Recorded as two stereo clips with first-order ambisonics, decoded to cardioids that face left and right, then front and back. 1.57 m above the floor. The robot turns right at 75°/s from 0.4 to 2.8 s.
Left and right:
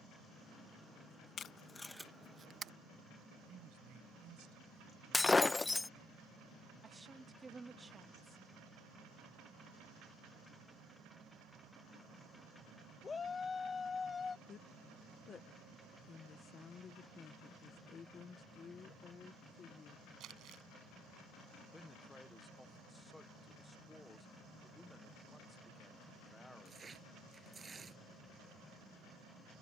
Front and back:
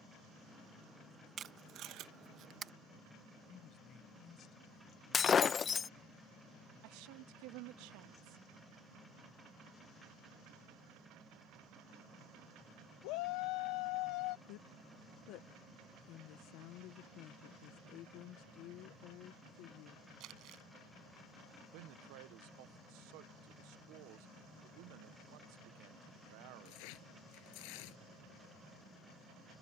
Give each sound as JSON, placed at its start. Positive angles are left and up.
{"t": 1.4, "sound": "tape being pulled", "azimuth_deg": 130}
{"t": 3.5, "sound": "a man speaking", "azimuth_deg": -55}
{"t": 5.1, "sound": "breaking glass", "azimuth_deg": 30}
{"t": 6.8, "sound": "a woman speaking", "azimuth_deg": -170}
{"t": 13.0, "sound": "a shout", "azimuth_deg": 20}
{"t": 14.5, "sound": "a woman speaking", "azimuth_deg": 25}
{"t": 20.2, "sound": "crumpling", "azimuth_deg": -140}
{"t": 21.7, "sound": "a man speaking", "azimuth_deg": 175}
{"t": 26.6, "sound": "tearing paper", "azimuth_deg": -15}